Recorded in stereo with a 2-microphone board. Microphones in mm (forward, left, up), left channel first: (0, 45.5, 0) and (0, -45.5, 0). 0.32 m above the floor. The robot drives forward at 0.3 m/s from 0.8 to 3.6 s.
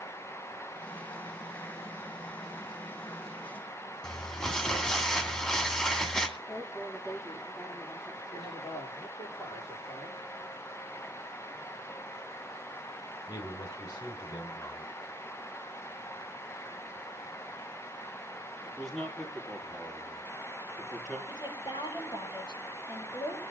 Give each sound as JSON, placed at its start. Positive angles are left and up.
{"t": 4.0, "sound": "crumpling", "side_deg": 10, "distance_m": 2.0}
{"t": 6.4, "sound": "a woman speaking", "side_deg": 30, "distance_m": 7.5}
{"t": 8.3, "sound": "a man speaking", "side_deg": 40, "distance_m": 7.0}
{"t": 13.3, "sound": "a man speaking", "side_deg": 55, "distance_m": 1.7}
{"t": 18.6, "sound": "a man speaking", "side_deg": 10, "distance_m": 6.0}
{"t": 21.3, "sound": "a woman speaking", "side_deg": 55, "distance_m": 8.0}